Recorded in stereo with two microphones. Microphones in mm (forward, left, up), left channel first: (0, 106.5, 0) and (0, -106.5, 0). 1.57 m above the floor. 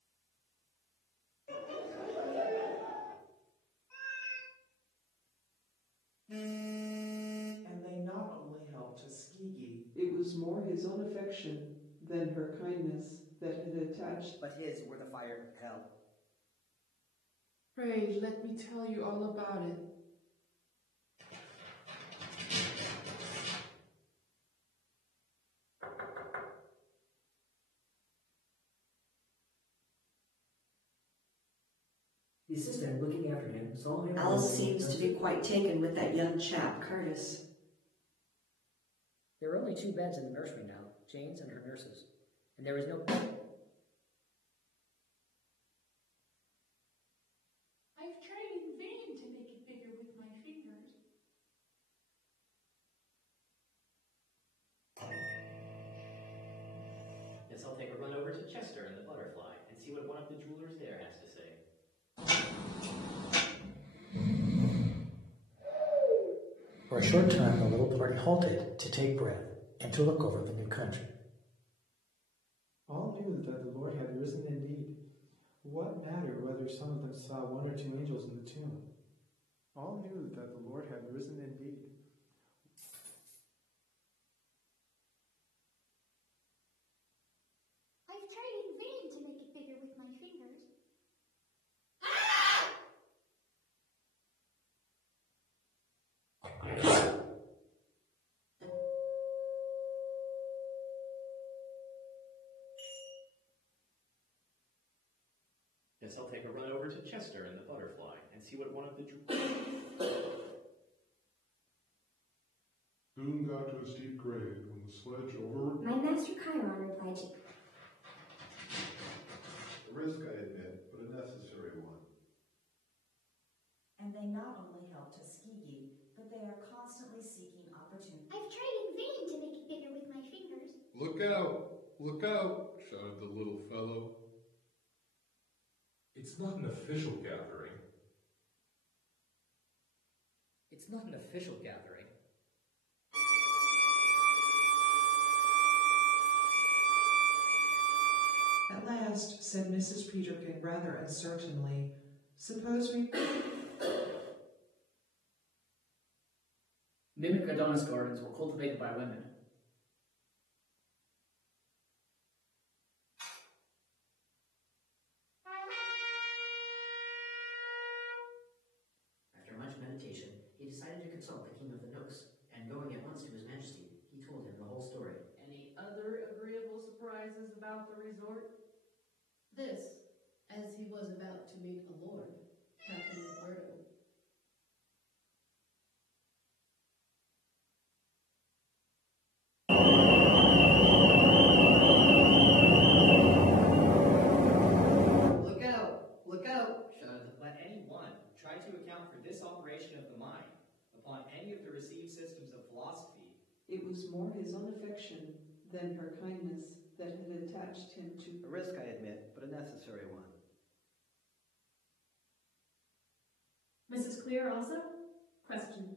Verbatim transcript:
And they not only helped Tuskegee, it was more his own affection than her kindness that had attached, but his were the fire of hell. Pray, let me tell you all about it. The assistant looking after him saw him. Alice seems to be quite taken with that young chap, Curtis. There are only two beds in the nursery now, Jane's and her nurse's, and there is no... I've tried in vain to make it bigger with my fingers. Guess I'll take a run over to Chester and the Butterfly and see what one of the jewelers there has to say. For a short time, the little party halted to take breath and to look over the new country. All knew that the Lord had risen indeed. What matter whether some of them saw one or two angels in the tomb? All knew that the Lord had risen indeed. I've tried in vain to make it bigger with my fingers. Guess I'll take a run over to Chester and the Butterfly and see what one of the Boone got to a steep grade when the sledge over... My master Chiron replied to... A risk, I admit, but a necessary one. And they not only help Tuskegee, but they are constantly seeking opportunity. I've tried in vain to make it bigger with my fingers. Look out! Look out! Shouted the little fellow. It's not an official gathering. It's not an official gathering. At last, said Missus Peterkin rather uncertainly, suppose we... Mimic Adonis gardens were cultivated by women. After much meditation, he decided to consult the King of the Nooks, and going at once to His Majesty, he told him the whole story. Any other agreeable surprises about the resort? This, as he was about to meet a lord, Captain Roberto. Look out! Look out! Shouted the Let anyone try to account for this operation of the mind upon any of the received systems of philosophy. It was more his own affection than her kindness that had attached him to... A risk, I admit, but a necessary one. Missus Clear also? Question.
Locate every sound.
1.5 s laughter: 45° left (ahead or behind), 0.9 m; by 3.1 s 70° right (ahead or behind), 1.3 m
3.9 s a cat meowing: 10° left (ahead or behind), 2 m
6.3 s a phone buzzing: 5° left (ahead or behind), 0.8 m
7.6 s a woman speaking: 35° right (ahead or behind), 1.6 m
9.9 s a woman speaking: 10° right (ahead or behind), 0.9 m
14.4 s a man speaking: 15° left (ahead or behind), 0.7 m
17.8 s a woman speaking: 65° left (ahead or behind), 0.7 m
21.2 s tearing paper: 30° right (ahead or behind), 0.9 m
25.8 s knocking: 70° right (ahead or behind), 0.8 m
32.5 s a man speaking: 70° left (ahead or behind), 1.5 m
34.2 s a woman speaking: 70° right (ahead or behind), 1.0 m
39.4 s a man speaking: 60° left (ahead or behind), 0.5 m
43.1 s a snare drum: centre (ahead or behind), 1.6 m
48.0 s a man speaking: 75° right (ahead or behind), 1.6 m
55.0 s a microwave: 40° right (ahead or behind), 0.7 m
57.5 s a man speaking: 25° right (ahead or behind), 1.2 m
62.2 s ticking: 20° left (ahead or behind), 0.5 m
63.5 s snoring: 50° right (ahead or behind), 0.8 m
66.9 s a man speaking: 20° right (ahead or behind), 0.5 m
72.9 s a man speaking: 30° right (ahead or behind), 0.8 m
79.8 s a man speaking: 10° right (ahead or behind), 0.6 m
82.8 s a dropped coin: 40° right (ahead or behind), 1.8 m
88.1 s a man speaking: 15° right (ahead or behind), 0.6 m
92.0 s a scream: 75° right (ahead or behind), 1.3 m
96.4 s a zipper: 20° right (ahead or behind), 0.6 m
98.6 s a guitar: 65° right (ahead or behind), 1.8 m
102.8 s a chime: 80° right, 1.1 m
106.0 s a man speaking: 45° right (ahead or behind), 0.7 m
109.3 s a cough: 25° right (ahead or behind), 0.9 m
113.2 s a man speaking: 10° left (ahead or behind), 0.7 m
115.8 s a woman speaking: 50° right (ahead or behind), 1.8 m
117.3 s tearing paper: 30° right (ahead or behind), 2 m
119.8 s a man speaking: 65° right (ahead or behind), 1.5 m
124.0 s a woman speaking: 80° left, 1.5 m
128.3 s a man speaking: 70° left (ahead or behind), 1.0 m
130.9 s a man speaking: 50° left (ahead or behind), 0.6 m
136.2 s a man speaking: 65° left (ahead or behind), 1.3 m
140.7 s a man speaking: 50° left (ahead or behind), 0.5 m
143.1 s a violin: 20° left (ahead or behind), 1.7 m
148.7 s a woman speaking: 70° left (ahead or behind), 1.6 m
153.1 s a cough: 55° right (ahead or behind), 2 m
157.2 s a man speaking: 50° right (ahead or behind), 1.8 m
163.2 s a camera shutter: 5° left (ahead or behind), 1.9 m
165.4 s a trumpet: 10° right (ahead or behind), 1.4 m
169.3 s a man speaking: 40° right (ahead or behind), 2 m
175.4 s a woman speaking: 50° left (ahead or behind), 1.3 m
179.5 s a woman speaking: 60° left (ahead or behind), 1.1 m
182.8 s a cat meowing: 35° left (ahead or behind), 0.9 m
189.7 s an alarm: 35° right (ahead or behind), 0.7 m
195.4 s a man speaking: 40° right (ahead or behind), 1.3 m
197.4 s a man speaking: 45° right (ahead or behind), 1.8 m
203.7 s a woman speaking: 25° left (ahead or behind), 1.2 m
208.4 s a man speaking: 5° right (ahead or behind), 0.7 m
213.9 s a woman speaking: 80° left, 0.9 m